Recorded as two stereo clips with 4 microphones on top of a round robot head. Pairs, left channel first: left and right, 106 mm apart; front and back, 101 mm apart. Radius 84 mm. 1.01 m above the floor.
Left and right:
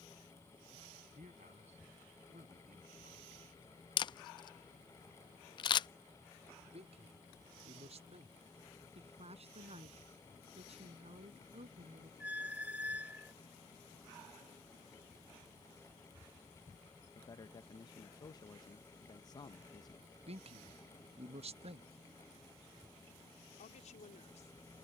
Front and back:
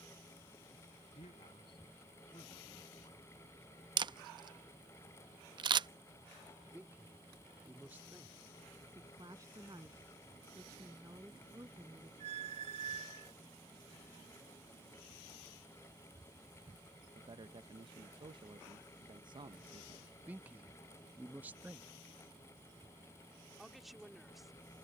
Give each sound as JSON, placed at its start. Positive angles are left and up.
{"t": 1.1, "sound": "a man speaking", "azimuth_deg": -50}
{"t": 4.0, "sound": "a camera shutter", "azimuth_deg": 135}
{"t": 6.7, "sound": "a man speaking", "azimuth_deg": -105}
{"t": 8.9, "sound": "a woman speaking", "azimuth_deg": -115}
{"t": 12.2, "sound": "a squeak", "azimuth_deg": -170}
{"t": 17.1, "sound": "a man speaking", "azimuth_deg": 140}
{"t": 20.3, "sound": "a man speaking", "azimuth_deg": -105}
{"t": 23.6, "sound": "a woman speaking", "azimuth_deg": 90}